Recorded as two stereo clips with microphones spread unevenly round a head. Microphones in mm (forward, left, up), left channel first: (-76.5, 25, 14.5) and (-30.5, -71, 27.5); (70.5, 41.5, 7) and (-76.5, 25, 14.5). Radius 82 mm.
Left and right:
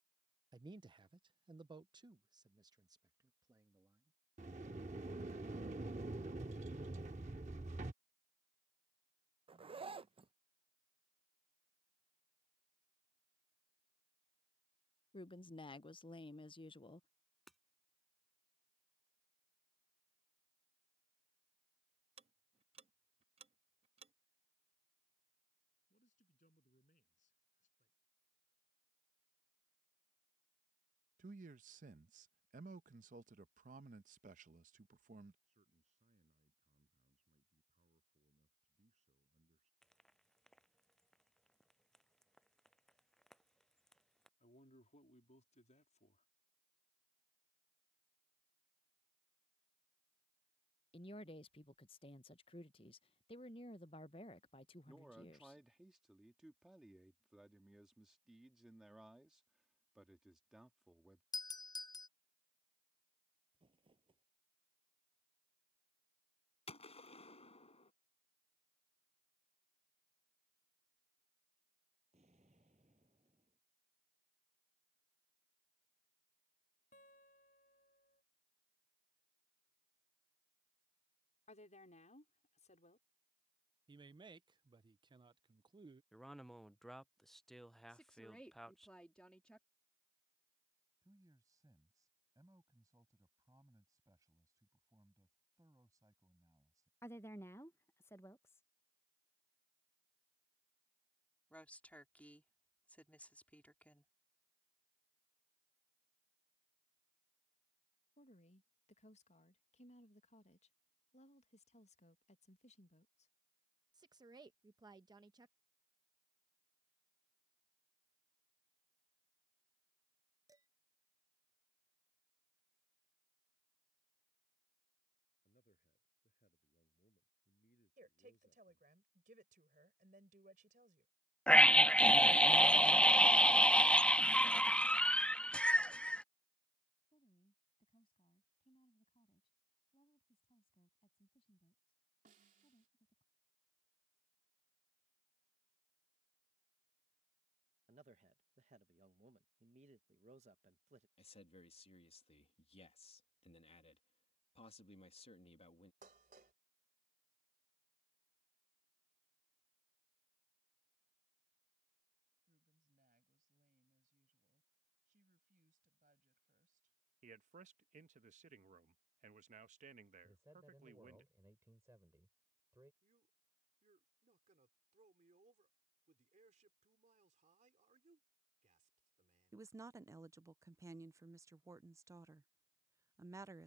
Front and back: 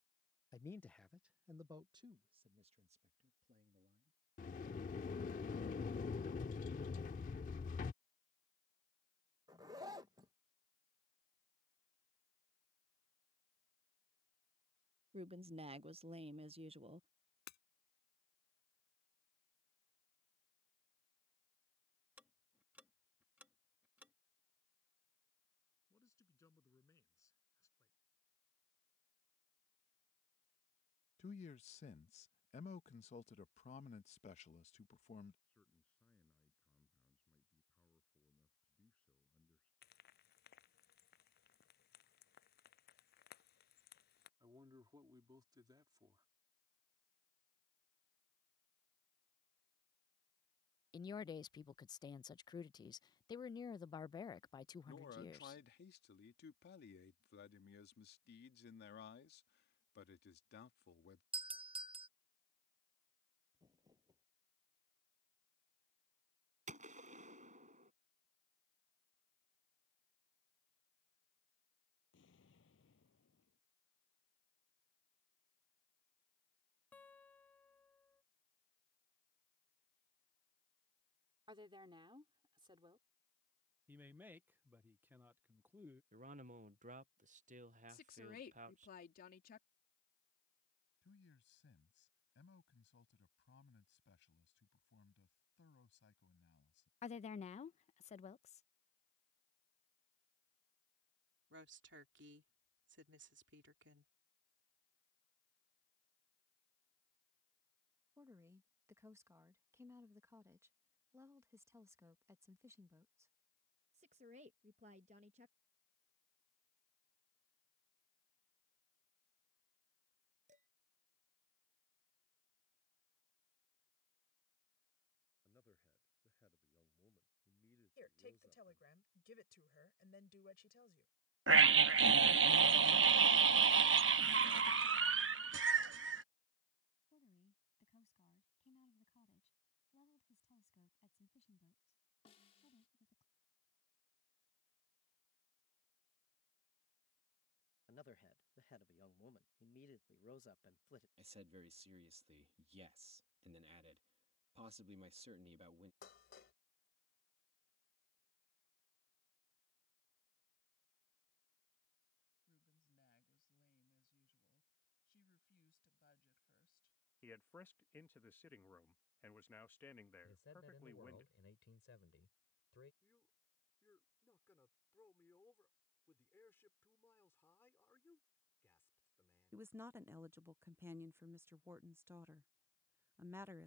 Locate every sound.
0.5 s a man speaking: 35° right; by 4.2 s 125° right
4.4 s a sliding door: 40° right
9.5 s a zipper: 105° right
15.1 s a woman speaking: 140° left
17.5 s breaking glass: 25° left
22.2 s ticking: 90° right
25.9 s a man speaking: 80° left
31.2 s a man speaking: 45° right
35.5 s a man speaking: 75° right
39.8 s frying: 30° left
44.4 s a man speaking: 120° left
50.9 s a man speaking: 70° left
54.9 s a man speaking: 25° left
61.3 s a doorbell: 140° left
63.5 s crumpling: 100° right
66.7 s a gunshot: 145° left
72.1 s an explosion: 10° right
76.9 s a guitar: 90° left
81.5 s a woman speaking: 125° left
83.9 s a man speaking: 95° right
86.1 s a man speaking: 165° right
87.9 s a woman speaking: 30° left
91.0 s a man speaking: 10° left
97.0 s a woman speaking: 50° left
101.5 s a woman speaking: 165° right
108.2 s a woman speaking: 115° left
113.9 s a woman speaking: 120° right
120.5 s dishes clattering: 120° right
125.5 s a man speaking: 80° left
128.0 s a woman speaking: 35° right
131.5 s a scream: 165° right
137.1 s a woman speaking: 55° left
142.2 s a snare drum: 50° right
147.9 s a man speaking: 30° right
151.2 s a man speaking: 135° left
156.0 s dishes clattering: 30° right
162.5 s a woman speaking: 35° right
167.2 s a man speaking: 70° right
170.2 s a man speaking: 10° left
173.0 s a man speaking: 70° right
179.5 s a woman speaking: 110° right